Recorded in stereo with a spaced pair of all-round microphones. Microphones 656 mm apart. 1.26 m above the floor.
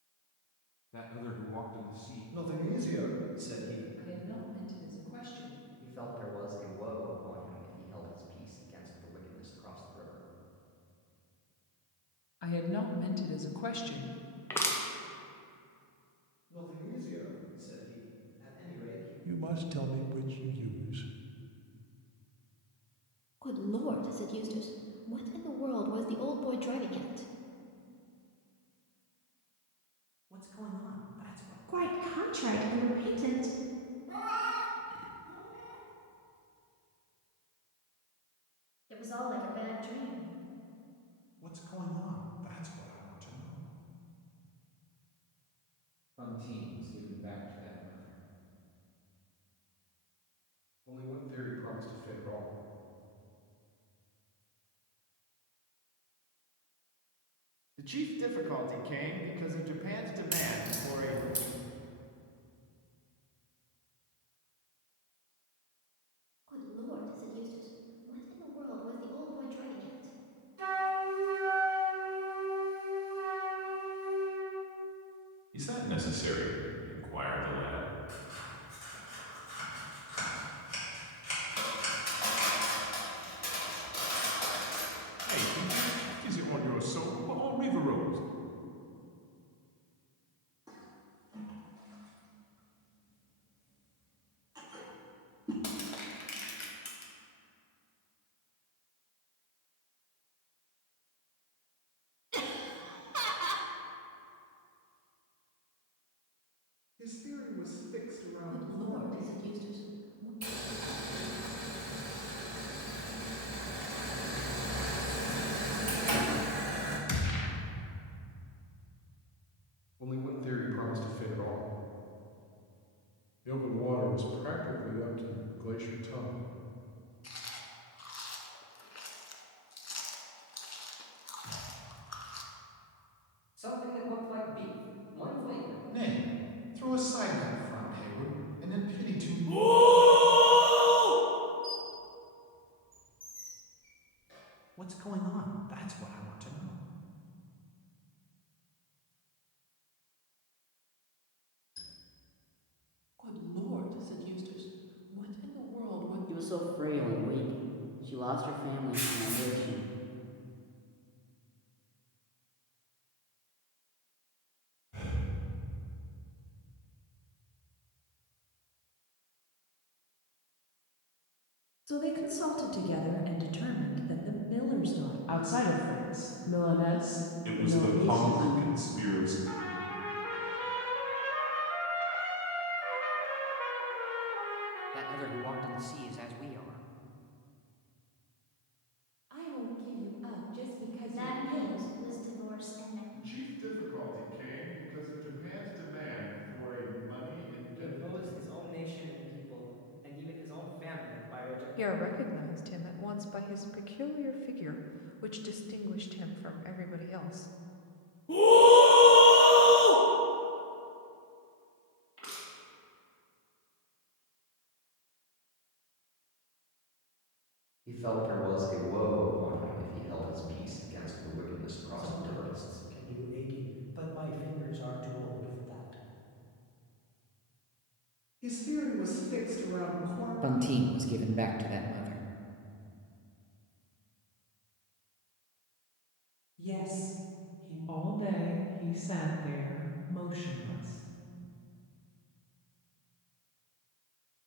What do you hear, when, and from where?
0.9 s a man speaking: 30° left (ahead or behind), 0.5 m
2.3 s a man speaking: 70° right (ahead or behind), 1.3 m
4.0 s a woman speaking: 15° left (ahead or behind), 1.9 m
5.8 s a man speaking: centre (ahead or behind), 1.8 m
12.4 s a woman speaking: 45° left (ahead or behind), 0.6 m
14.5 s crushing: 5° left (ahead or behind), 0.6 m
16.5 s a man speaking: 40° left (ahead or behind), 2 m
19.2 s a man speaking: 50° right (ahead or behind), 0.6 m
23.4 s a woman speaking: 10° left (ahead or behind), 0.7 m
30.3 s a man speaking: 5° right (ahead or behind), 1.9 m
31.7 s a woman speaking: 30° right (ahead or behind), 0.5 m
34.1 s a cat meowing: 25° right (ahead or behind), 0.8 m
38.9 s a woman speaking: 20° left (ahead or behind), 1.8 m
41.4 s a man speaking: 75° left (ahead or behind), 1.4 m
46.2 s a man speaking: 10° right (ahead or behind), 2 m
50.9 s a man speaking: 25° left (ahead or behind), 1.9 m
57.8 s a man speaking: 35° right (ahead or behind), 0.7 m
60.3 s a crack: 45° right (ahead or behind), 1.4 m
66.5 s a woman speaking: 75° right (ahead or behind), 1.3 m
70.6 s a flute: 40° right (ahead or behind), 1.3 m
75.5 s a man speaking: 60° right (ahead or behind), 1.2 m
78.1 s scissors: 65° left (ahead or behind), 2 m
81.6 s a dropped coin: 60° left (ahead or behind), 2.5 m
85.3 s a man speaking: 30° right (ahead or behind), 0.8 m
90.7 s a toilet flushing: 5° right (ahead or behind), 1.0 m
95.6 s crushing: 50° left (ahead or behind), 1.0 m
102.3 s laughter: 30° right (ahead or behind), 0.6 m
107.0 s a woman speaking: 20° right (ahead or behind), 1.0 m
108.5 s a woman speaking: 65° right (ahead or behind), 1.2 m
110.4 s boiling: 70° right (ahead or behind), 1.4 m
117.1 s a gunshot: 30° left (ahead or behind), 0.8 m
120.0 s a man speaking: 30° left (ahead or behind), 0.9 m
123.5 s a man speaking: 85° left, 1.3 m
127.2 s chewing: 30° left (ahead or behind), 0.5 m
131.4 s a gunshot: centre (ahead or behind), 2 m
133.6 s a man speaking: 70° left (ahead or behind), 2.5 m
135.9 s a man speaking: 70° right (ahead or behind), 1.7 m
139.5 s a scream: 5° left (ahead or behind), 0.8 m
141.6 s a squeak: 20° left (ahead or behind), 2.5 m
144.8 s a man speaking: centre (ahead or behind), 1.0 m
151.8 s a squeak: 25° left (ahead or behind), 1.3 m
153.2 s a woman speaking: 55° right (ahead or behind), 1.0 m
156.3 s a man speaking: 5° right (ahead or behind), 0.9 m
158.9 s tearing paper: 5° right (ahead or behind), 1.9 m
164.9 s breathing: 50° left (ahead or behind), 2.5 m
171.9 s a woman speaking: 25° left (ahead or behind), 0.8 m
175.3 s a woman speaking: 45° left (ahead or behind), 0.5 m
177.4 s a man speaking: 55° right (ahead or behind), 1.4 m
179.5 s a trumpet: 5° left (ahead or behind), 1.0 m
184.9 s a man speaking: centre (ahead or behind), 0.7 m
189.3 s a woman speaking: 70° right (ahead or behind), 0.8 m
191.1 s a woman speaking: 75° left (ahead or behind), 2 m
193.1 s a man speaking: 25° right (ahead or behind), 2.5 m
197.8 s a man speaking: 5° right (ahead or behind), 1.7 m
201.8 s a woman speaking: 55° left (ahead or behind), 0.7 m
208.3 s a scream: 20° left (ahead or behind), 0.6 m
212.2 s crushing: 20° right (ahead or behind), 1.9 m
217.9 s a man speaking: 15° right (ahead or behind), 2.5 m
222.0 s a man speaking: 40° left (ahead or behind), 1.7 m
228.4 s a woman speaking: 10° left (ahead or behind), 2.5 m
230.4 s a man speaking: 15° right (ahead or behind), 0.5 m
236.6 s a woman speaking: 80° left, 2 m
237.9 s a woman speaking: 10° left (ahead or behind), 0.7 m